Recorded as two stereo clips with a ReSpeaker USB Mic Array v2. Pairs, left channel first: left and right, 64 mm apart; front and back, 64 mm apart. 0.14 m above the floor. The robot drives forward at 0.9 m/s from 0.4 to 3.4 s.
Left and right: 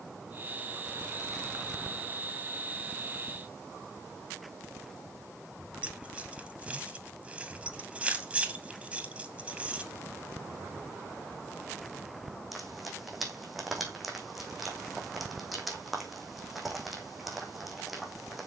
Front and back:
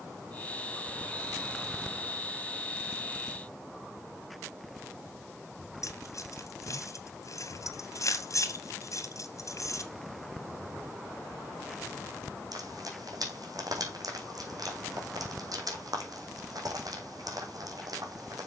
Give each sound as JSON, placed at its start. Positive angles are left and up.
{"t": 5.8, "sound": "keys jangling", "azimuth_deg": -20, "distance_m": 2.5}
{"t": 12.5, "sound": "frying", "azimuth_deg": 180, "distance_m": 4.0}